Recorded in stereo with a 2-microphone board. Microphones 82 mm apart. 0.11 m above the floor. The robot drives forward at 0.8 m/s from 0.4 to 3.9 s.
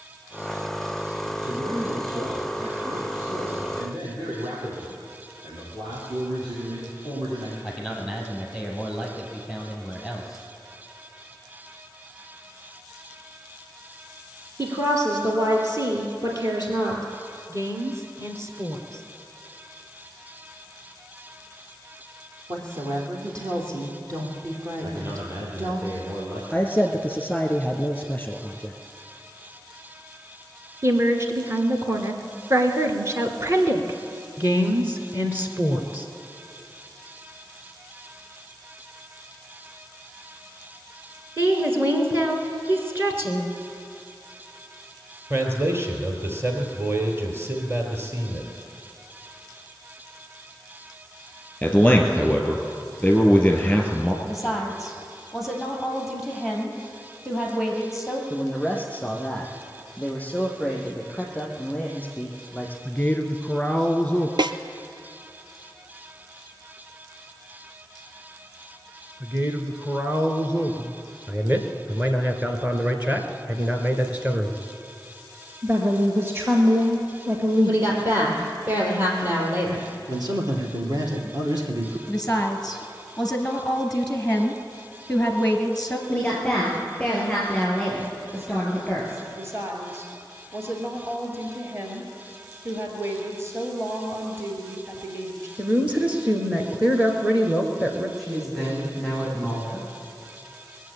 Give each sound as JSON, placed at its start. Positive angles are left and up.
{"t": 1.4, "sound": "a man speaking", "side_deg": -60, "distance_m": 4.0}
{"t": 7.6, "sound": "a man speaking", "side_deg": 0, "distance_m": 3.0}
{"t": 14.6, "sound": "a woman speaking", "side_deg": -40, "distance_m": 2.5}
{"t": 17.5, "sound": "a woman speaking", "side_deg": -35, "distance_m": 1.5}
{"t": 22.5, "sound": "a woman speaking", "side_deg": -40, "distance_m": 3.5}
{"t": 24.8, "sound": "a man speaking", "side_deg": -35, "distance_m": 2.5}
{"t": 26.5, "sound": "a man speaking", "side_deg": 20, "distance_m": 1.7}
{"t": 30.8, "sound": "a woman speaking", "side_deg": -35, "distance_m": 1.4}
{"t": 34.4, "sound": "a woman speaking", "side_deg": -25, "distance_m": 1.3}
{"t": 41.4, "sound": "a woman speaking", "side_deg": -25, "distance_m": 1.8}
{"t": 45.3, "sound": "a man speaking", "side_deg": -30, "distance_m": 1.9}
{"t": 51.6, "sound": "a man speaking", "side_deg": 15, "distance_m": 2.5}
{"t": 54.2, "sound": "a woman speaking", "side_deg": -5, "distance_m": 3.0}
{"t": 58.3, "sound": "a man speaking", "side_deg": 15, "distance_m": 4.0}
{"t": 62.9, "sound": "a man speaking", "side_deg": 15, "distance_m": 1.4}
{"t": 64.4, "sound": "a snare drum", "side_deg": -65, "distance_m": 0.6}
{"t": 69.2, "sound": "a man speaking", "side_deg": -25, "distance_m": 1.2}
{"t": 71.3, "sound": "a man speaking", "side_deg": -20, "distance_m": 1.3}
{"t": 75.6, "sound": "a woman speaking", "side_deg": -30, "distance_m": 1.6}
{"t": 77.7, "sound": "a woman speaking", "side_deg": -30, "distance_m": 3.5}
{"t": 80.1, "sound": "a man speaking", "side_deg": -55, "distance_m": 2.0}
{"t": 82.1, "sound": "a woman speaking", "side_deg": 5, "distance_m": 1.3}
{"t": 86.1, "sound": "a woman speaking", "side_deg": 10, "distance_m": 6.5}
{"t": 89.3, "sound": "a woman speaking", "side_deg": -30, "distance_m": 1.9}
{"t": 95.6, "sound": "a woman speaking", "side_deg": -15, "distance_m": 1.6}
{"t": 98.2, "sound": "a man speaking", "side_deg": -5, "distance_m": 7.0}